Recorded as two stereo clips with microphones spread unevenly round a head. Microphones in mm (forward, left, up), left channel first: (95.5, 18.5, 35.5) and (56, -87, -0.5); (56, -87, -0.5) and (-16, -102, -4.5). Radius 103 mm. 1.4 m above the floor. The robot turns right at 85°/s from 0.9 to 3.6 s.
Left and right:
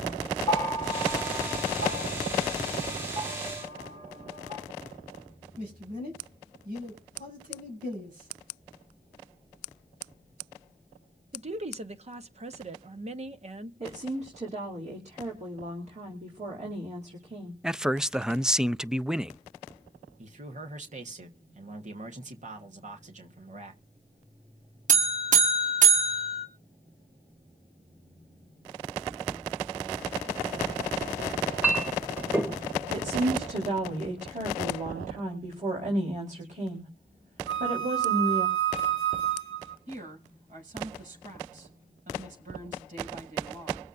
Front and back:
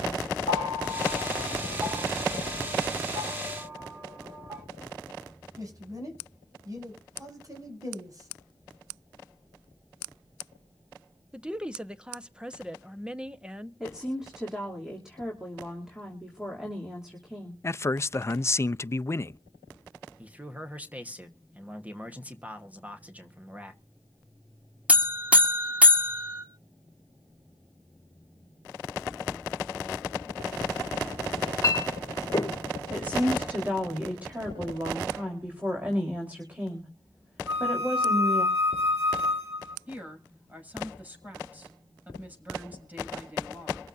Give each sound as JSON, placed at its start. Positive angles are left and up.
{"t": 0.5, "sound": "a bell", "azimuth_deg": 25, "distance_m": 4.5}
{"t": 5.6, "sound": "a man speaking", "azimuth_deg": -130, "distance_m": 7.5}
{"t": 11.3, "sound": "a woman speaking", "azimuth_deg": -90, "distance_m": 1.1}
{"t": 13.8, "sound": "a woman speaking", "azimuth_deg": -85, "distance_m": 3.0}
{"t": 17.6, "sound": "a man speaking", "azimuth_deg": -40, "distance_m": 0.5}
{"t": 20.2, "sound": "a man speaking", "azimuth_deg": -95, "distance_m": 1.3}
{"t": 24.9, "sound": "a buzzer", "azimuth_deg": -95, "distance_m": 2.5}
{"t": 31.3, "sound": "a clink", "azimuth_deg": -30, "distance_m": 1.4}
{"t": 32.9, "sound": "a woman speaking", "azimuth_deg": -100, "distance_m": 4.0}
{"t": 37.5, "sound": "a flute", "azimuth_deg": -115, "distance_m": 5.5}
{"t": 39.9, "sound": "a woman speaking", "azimuth_deg": -100, "distance_m": 7.0}